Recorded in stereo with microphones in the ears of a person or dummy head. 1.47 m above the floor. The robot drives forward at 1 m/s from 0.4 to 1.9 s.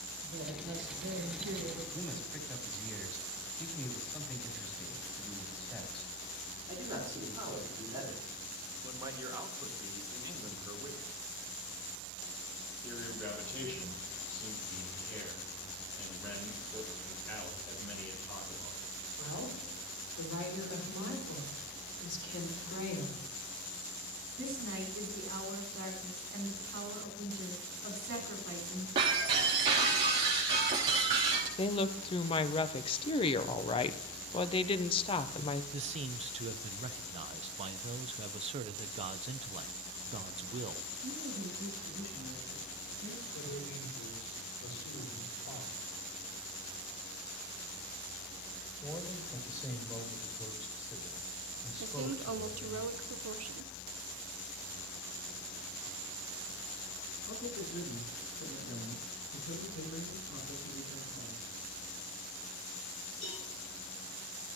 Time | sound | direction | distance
0.2 | a woman speaking | 60° right (ahead or behind) | 2 m
1.9 | a man speaking | 5° left (ahead or behind) | 2.5 m
6.7 | a man speaking | 20° right (ahead or behind) | 4 m
8.8 | a man speaking | 15° right (ahead or behind) | 1.7 m
12.8 | a man speaking | 10° left (ahead or behind) | 5.5 m
19.2 | a woman speaking | 70° left (ahead or behind) | 4 m
24.4 | a woman speaking | 55° right (ahead or behind) | 4 m
28.9 | breaking glass | 25° right (ahead or behind) | 1.1 m
31.6 | a woman speaking | 25° left (ahead or behind) | 0.6 m
35.7 | a man speaking | 35° right (ahead or behind) | 0.5 m
41.0 | a woman speaking | 70° right (ahead or behind) | 2.5 m
43.3 | a man speaking | 65° left (ahead or behind) | 2.5 m
48.8 | a man speaking | 5° left (ahead or behind) | 2.5 m
51.8 | a woman speaking | 75° right (ahead or behind) | 0.7 m
57.3 | a man speaking | 75° left (ahead or behind) | 6 m
63.2 | a cowbell | 40° left (ahead or behind) | 7 m